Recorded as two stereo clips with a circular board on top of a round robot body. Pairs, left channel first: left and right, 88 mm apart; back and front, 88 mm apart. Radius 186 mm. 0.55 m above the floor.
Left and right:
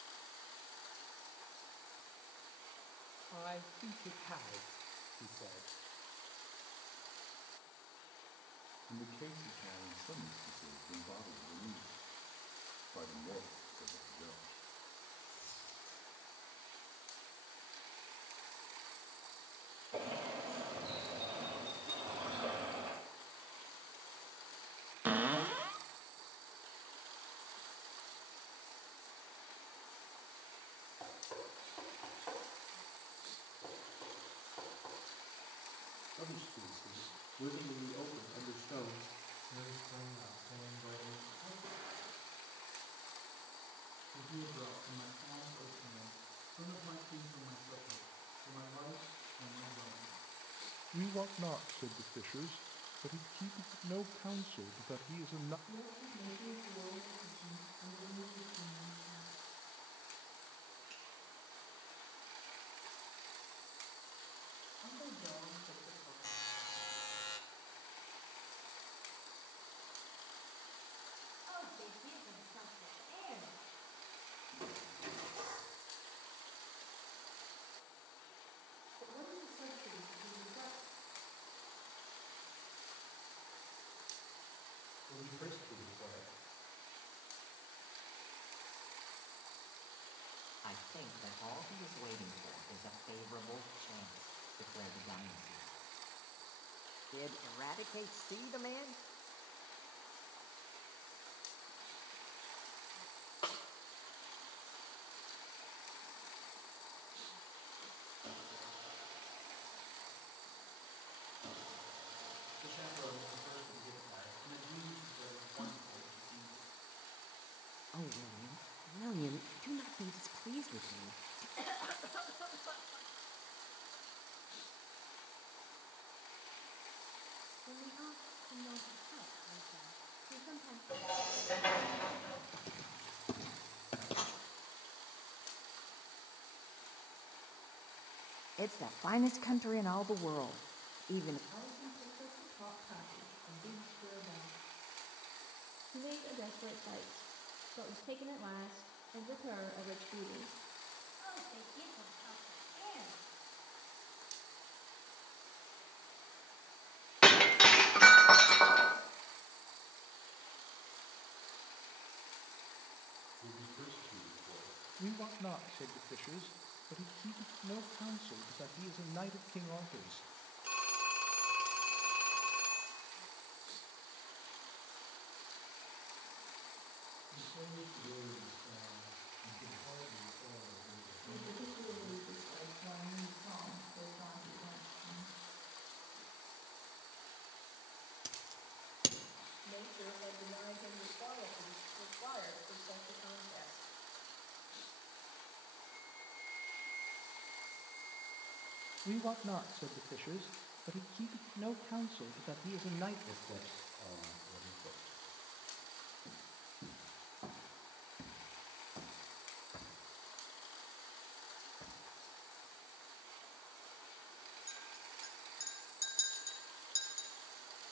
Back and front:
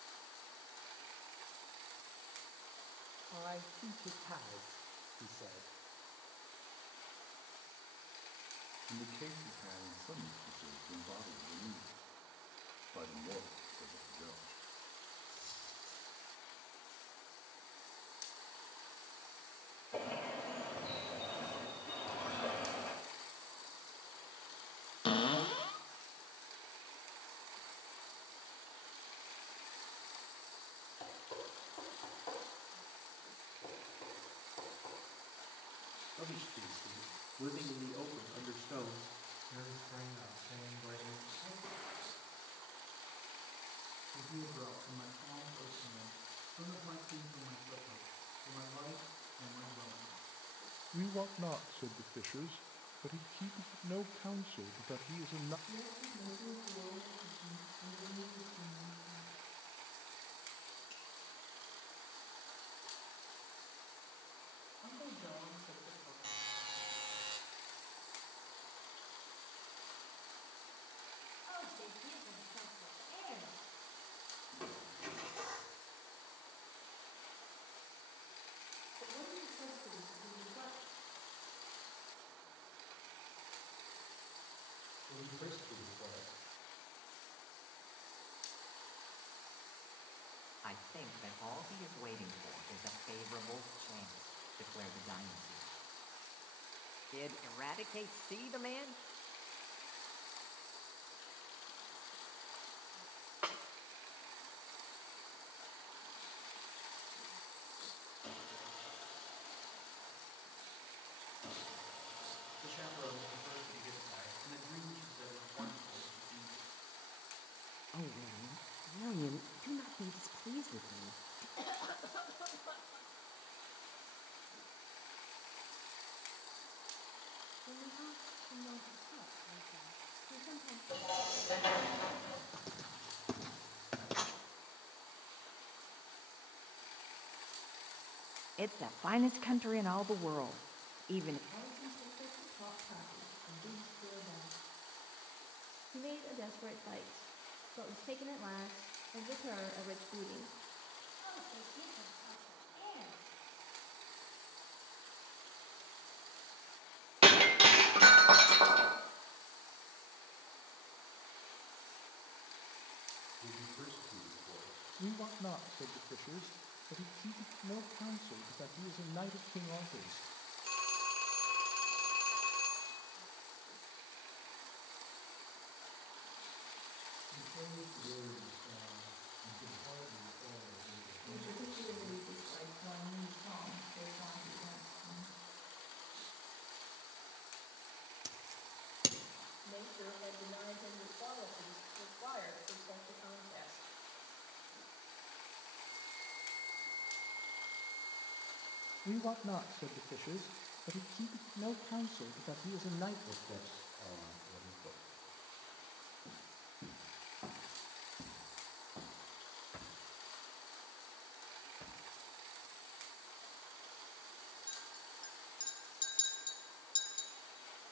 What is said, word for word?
I think it has, he said. In the case it has, some instances when bottles were needed. By the mortal, said Doctor Jones. Other species, living in the open under stones, never sprang up, saying brightly, "I The dew drop from my palms oceanward, some of my food from my supper, for my life and my dwelling." "We wot not," said the fishers, "but he keepeth no counsel, but that he is a knight." Uncle John took the cup. Oh, they give themselves such airs. But what is the substance of his request? Will be persecuted for it. I think that all he is waiting for is a favorable chance, declared the Dionysius. Did Eradicate see the man? The chaperone was the first to be hypnotized, and the dreams she said were harmful if repeated. Oh, William, William, do not be displeased with me. Do When we ask for Moses' help, I said, he sometimes... It's the finest country in all the world. Even Allison picked up the top package, a big square box. He made a desperate fight, but was taken at last, and with her a rich booty. Oh, they give themselves such airs. Will be persecuted for it. "We wot not," said the fishers, "but he keepeth no counsel, but that he is a knight of King Arthur's." He chose to go to the sky and could hardly follow where the He particularly disliked one new song based on the events. Nature had denied him the qualities required for such a contest. "We wot not," said the fishers, "but he keepeth no counsel, but that he is a knight." Effects on what he thought.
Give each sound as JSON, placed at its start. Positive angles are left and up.
{"t": 3.3, "sound": "a man speaking", "azimuth_deg": 20, "distance_m": 0.9}
{"t": 8.9, "sound": "a man speaking", "azimuth_deg": 60, "distance_m": 1.3}
{"t": 15.3, "sound": "a dropped coin", "azimuth_deg": 160, "distance_m": 5.5}
{"t": 19.9, "sound": "a bird", "azimuth_deg": -115, "distance_m": 3.0}
{"t": 25.1, "sound": "a cupboard door", "azimuth_deg": -160, "distance_m": 0.5}
{"t": 31.0, "sound": "knocking", "azimuth_deg": -175, "distance_m": 4.5}
{"t": 36.2, "sound": "a man speaking", "azimuth_deg": 100, "distance_m": 2.0}
{"t": 39.5, "sound": "a man speaking", "azimuth_deg": -100, "distance_m": 4.0}
{"t": 41.6, "sound": "an explosion", "azimuth_deg": -95, "distance_m": 2.5}
{"t": 44.1, "sound": "a man speaking", "azimuth_deg": -55, "distance_m": 4.0}
{"t": 50.9, "sound": "a man speaking", "azimuth_deg": -45, "distance_m": 0.6}
{"t": 55.7, "sound": "a woman speaking", "azimuth_deg": 150, "distance_m": 4.5}
{"t": 60.9, "sound": "a finger snap", "azimuth_deg": 180, "distance_m": 5.5}
{"t": 64.8, "sound": "a woman speaking", "azimuth_deg": 135, "distance_m": 3.0}
{"t": 66.2, "sound": "a buzzer", "azimuth_deg": 35, "distance_m": 0.6}
{"t": 71.4, "sound": "a woman speaking", "azimuth_deg": -125, "distance_m": 2.0}
{"t": 74.5, "sound": "crushing", "azimuth_deg": -75, "distance_m": 2.5}
{"t": 79.0, "sound": "a woman speaking", "azimuth_deg": -80, "distance_m": 4.0}
{"t": 85.1, "sound": "a man speaking", "azimuth_deg": 160, "distance_m": 4.0}
{"t": 90.6, "sound": "a man speaking", "azimuth_deg": 110, "distance_m": 1.7}
{"t": 97.1, "sound": "a man speaking", "azimuth_deg": 110, "distance_m": 0.7}
{"t": 103.4, "sound": "a snare drum", "azimuth_deg": 70, "distance_m": 1.6}
{"t": 108.2, "sound": "sawing", "azimuth_deg": -105, "distance_m": 1.9}
{"t": 112.6, "sound": "a man speaking", "azimuth_deg": -85, "distance_m": 5.5}
{"t": 115.6, "sound": "a gasp", "azimuth_deg": 65, "distance_m": 0.5}
{"t": 117.9, "sound": "a woman speaking", "azimuth_deg": 165, "distance_m": 0.7}
{"t": 121.6, "sound": "a cough", "azimuth_deg": 160, "distance_m": 0.8}
{"t": 127.7, "sound": "a woman speaking", "azimuth_deg": -155, "distance_m": 1.1}
{"t": 130.9, "sound": "dishes clattering", "azimuth_deg": 160, "distance_m": 1.8}
{"t": 132.5, "sound": "writing", "azimuth_deg": 95, "distance_m": 0.9}
{"t": 138.6, "sound": "a woman speaking", "azimuth_deg": 65, "distance_m": 0.6}
{"t": 141.5, "sound": "a woman speaking", "azimuth_deg": -150, "distance_m": 4.5}
{"t": 145.9, "sound": "a woman speaking", "azimuth_deg": -70, "distance_m": 1.0}
{"t": 151.2, "sound": "a woman speaking", "azimuth_deg": 170, "distance_m": 5.0}
{"t": 157.2, "sound": "breaking glass", "azimuth_deg": 10, "distance_m": 1.0}
{"t": 163.4, "sound": "a man speaking", "azimuth_deg": -105, "distance_m": 3.5}
{"t": 165.0, "sound": "a man speaking", "azimuth_deg": 165, "distance_m": 1.0}
{"t": 170.6, "sound": "a phone ringing", "azimuth_deg": -20, "distance_m": 1.8}
{"t": 177.3, "sound": "a man speaking", "azimuth_deg": -85, "distance_m": 6.0}
{"t": 181.3, "sound": "a woman speaking", "azimuth_deg": -120, "distance_m": 5.5}
{"t": 188.2, "sound": "scissors", "azimuth_deg": -45, "distance_m": 0.9}
{"t": 189.6, "sound": "a woman speaking", "azimuth_deg": 130, "distance_m": 3.0}
{"t": 195.8, "sound": "a flute", "azimuth_deg": -155, "distance_m": 5.0}
{"t": 199.1, "sound": "a man speaking", "azimuth_deg": -155, "distance_m": 0.9}
{"t": 203.3, "sound": "footsteps", "azimuth_deg": -120, "distance_m": 3.0}
{"t": 209.7, "sound": "a drawer", "azimuth_deg": 115, "distance_m": 3.0}
{"t": 214.7, "sound": "a clink", "azimuth_deg": 150, "distance_m": 1.5}